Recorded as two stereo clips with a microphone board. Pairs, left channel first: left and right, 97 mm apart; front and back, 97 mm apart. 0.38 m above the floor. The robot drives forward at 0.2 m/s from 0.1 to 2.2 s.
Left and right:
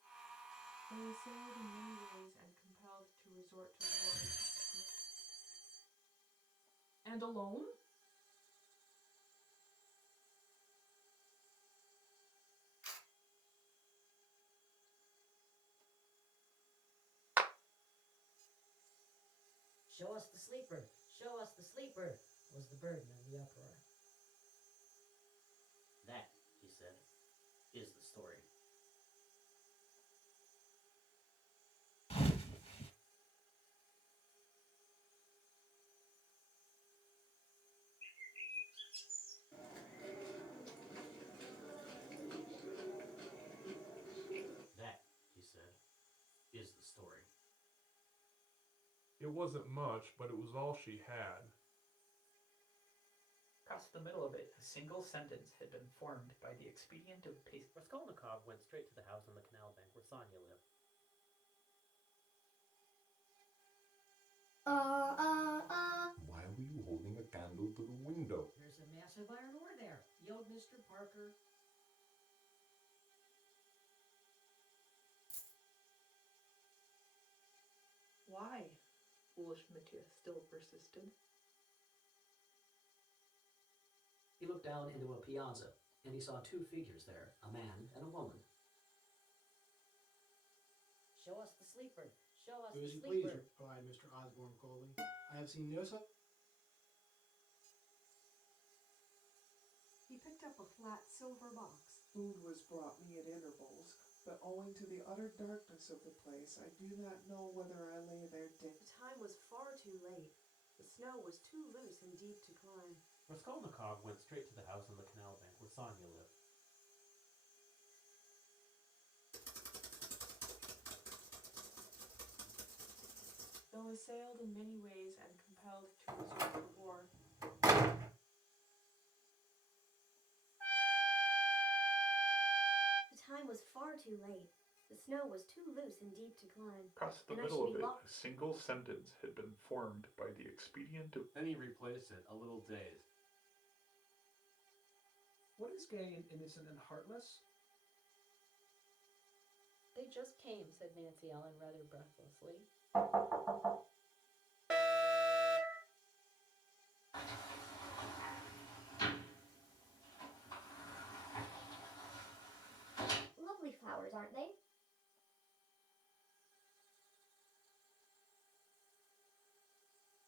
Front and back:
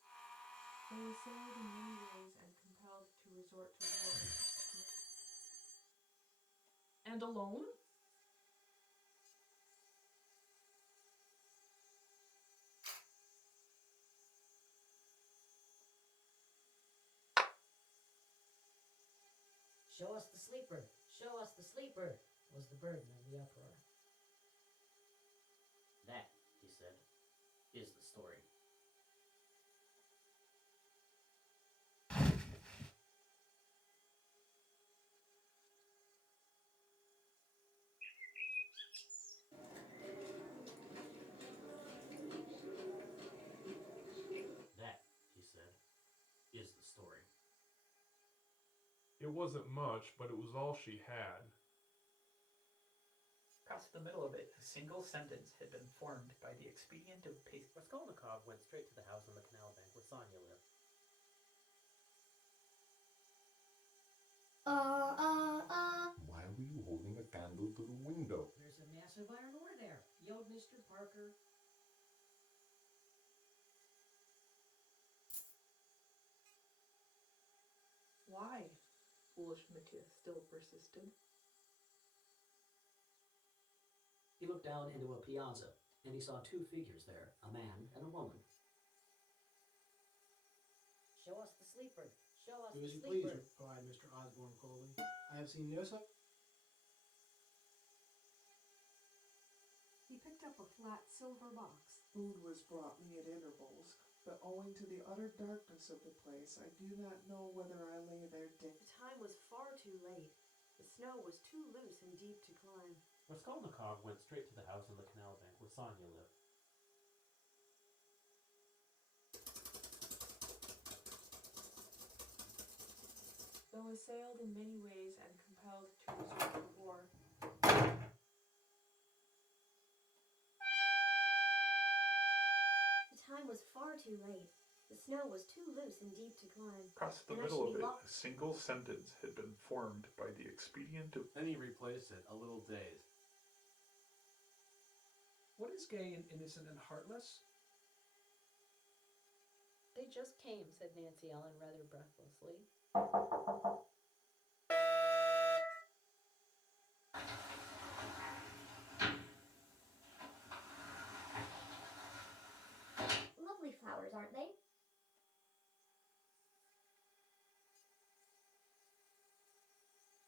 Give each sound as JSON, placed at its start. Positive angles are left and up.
{"t": 0.9, "sound": "a woman speaking", "azimuth_deg": -170, "distance_m": 2.5}
{"t": 3.8, "sound": "a bell", "azimuth_deg": -155, "distance_m": 1.6}
{"t": 7.0, "sound": "a woman speaking", "azimuth_deg": 90, "distance_m": 1.1}
{"t": 12.8, "sound": "a camera shutter", "azimuth_deg": -165, "distance_m": 2.5}
{"t": 17.4, "sound": "a clap", "azimuth_deg": -110, "distance_m": 0.6}
{"t": 19.9, "sound": "a man speaking", "azimuth_deg": 155, "distance_m": 3.0}
{"t": 26.0, "sound": "a man speaking", "azimuth_deg": 155, "distance_m": 1.6}
{"t": 32.1, "sound": "a thud", "azimuth_deg": 80, "distance_m": 0.6}
{"t": 38.0, "sound": "a bird", "azimuth_deg": -75, "distance_m": 0.6}
{"t": 39.5, "sound": "chewing", "azimuth_deg": 170, "distance_m": 2.5}
{"t": 44.7, "sound": "a man speaking", "azimuth_deg": 175, "distance_m": 2.5}
{"t": 49.2, "sound": "a man speaking", "azimuth_deg": -55, "distance_m": 0.9}
{"t": 53.7, "sound": "a man speaking", "azimuth_deg": 135, "distance_m": 1.9}
{"t": 57.8, "sound": "a man speaking", "azimuth_deg": -165, "distance_m": 1.3}
{"t": 64.7, "sound": "singing", "azimuth_deg": 155, "distance_m": 1.2}
{"t": 66.2, "sound": "a man speaking", "azimuth_deg": -140, "distance_m": 1.1}
{"t": 68.5, "sound": "a man speaking", "azimuth_deg": 165, "distance_m": 3.0}
{"t": 75.3, "sound": "a dropped coin", "azimuth_deg": 150, "distance_m": 2.5}
{"t": 78.3, "sound": "a woman speaking", "azimuth_deg": 175, "distance_m": 1.3}
{"t": 84.4, "sound": "a man speaking", "azimuth_deg": 170, "distance_m": 2.5}
{"t": 91.2, "sound": "a man speaking", "azimuth_deg": -160, "distance_m": 1.5}
{"t": 92.7, "sound": "a man speaking", "azimuth_deg": 150, "distance_m": 2.5}
{"t": 95.0, "sound": "a guitar", "azimuth_deg": -165, "distance_m": 1.2}
{"t": 100.1, "sound": "a woman speaking", "azimuth_deg": 145, "distance_m": 2.5}
{"t": 102.1, "sound": "a woman speaking", "azimuth_deg": 135, "distance_m": 1.7}
{"t": 108.8, "sound": "a woman speaking", "azimuth_deg": -125, "distance_m": 1.1}
{"t": 113.3, "sound": "a man speaking", "azimuth_deg": -160, "distance_m": 1.5}
{"t": 119.3, "sound": "typing on a keyboard", "azimuth_deg": 150, "distance_m": 1.9}
{"t": 123.7, "sound": "a woman speaking", "azimuth_deg": 180, "distance_m": 2.5}
{"t": 126.1, "sound": "a door slam", "azimuth_deg": -135, "distance_m": 0.9}
{"t": 130.6, "sound": "a trumpet", "azimuth_deg": 50, "distance_m": 1.0}
{"t": 133.1, "sound": "a woman speaking", "azimuth_deg": 180, "distance_m": 2.5}
{"t": 137.0, "sound": "a man speaking", "azimuth_deg": 150, "distance_m": 1.1}
{"t": 141.3, "sound": "a man speaking", "azimuth_deg": -175, "distance_m": 2.5}
{"t": 145.6, "sound": "a man speaking", "azimuth_deg": 90, "distance_m": 1.0}
{"t": 149.9, "sound": "a woman speaking", "azimuth_deg": -95, "distance_m": 0.9}
{"t": 152.9, "sound": "knocking", "azimuth_deg": -175, "distance_m": 2.0}
{"t": 154.7, "sound": "an alarm", "azimuth_deg": -25, "distance_m": 1.0}
{"t": 157.1, "sound": "a sliding door", "azimuth_deg": 130, "distance_m": 1.5}
{"t": 163.4, "sound": "a woman speaking", "azimuth_deg": 135, "distance_m": 1.6}